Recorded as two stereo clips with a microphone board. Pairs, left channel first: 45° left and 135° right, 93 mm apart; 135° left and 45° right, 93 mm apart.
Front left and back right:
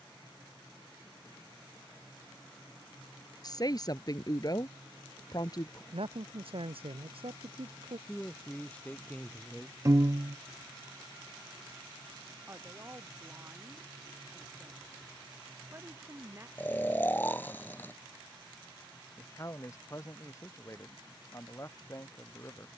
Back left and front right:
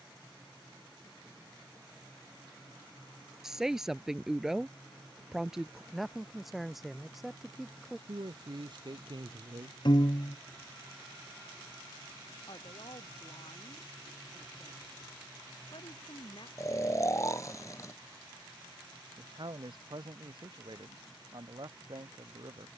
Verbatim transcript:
Say something, Udo, prompted... Nothing concerns him, except to keep Cookie or Hugh straight gingerly. Are they all blind? But he can never... The town is pleasantly situated on the left bank of the river.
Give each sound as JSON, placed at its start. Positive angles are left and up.
{"t": 3.4, "sound": "a woman speaking", "azimuth_deg": 40}
{"t": 5.9, "sound": "a man speaking", "azimuth_deg": -135}
{"t": 8.1, "sound": "a man speaking", "azimuth_deg": -30}
{"t": 9.8, "sound": "a piano", "azimuth_deg": 170}
{"t": 12.5, "sound": "a woman speaking", "azimuth_deg": 160}
{"t": 16.6, "sound": "snoring", "azimuth_deg": 105}
{"t": 19.2, "sound": "a man speaking", "azimuth_deg": -10}